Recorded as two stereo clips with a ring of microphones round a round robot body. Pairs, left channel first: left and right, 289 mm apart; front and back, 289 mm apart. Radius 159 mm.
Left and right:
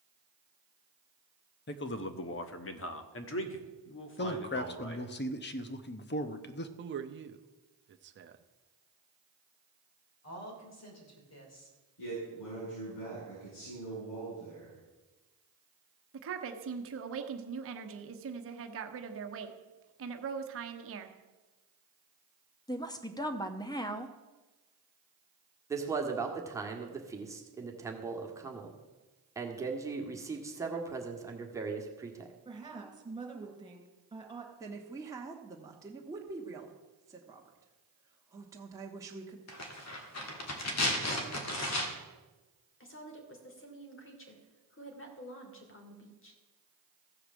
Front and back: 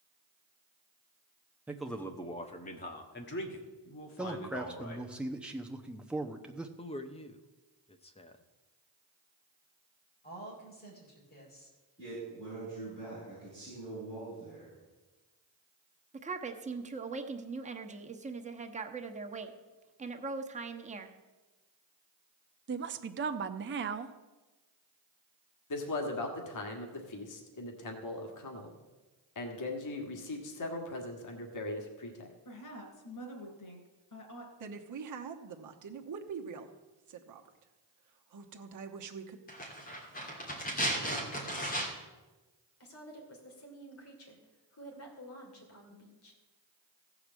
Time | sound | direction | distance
1.7 | a man speaking | 100° left | 0.8 m
4.2 | a man speaking | 95° left | 0.7 m
6.8 | a man speaking | 60° right | 0.7 m
10.2 | a woman speaking | 60° left | 4 m
12.0 | a man speaking | 80° left | 6 m
16.1 | a woman speaking | 120° right | 1.1 m
22.7 | a woman speaking | 160° left | 0.7 m
25.7 | a man speaking | 10° right | 1.6 m
32.5 | a woman speaking | 15° right | 3 m
34.6 | a woman speaking | 170° right | 1.0 m
39.5 | tearing paper | 60° left | 1.8 m
42.8 | a woman speaking | 45° left | 2.5 m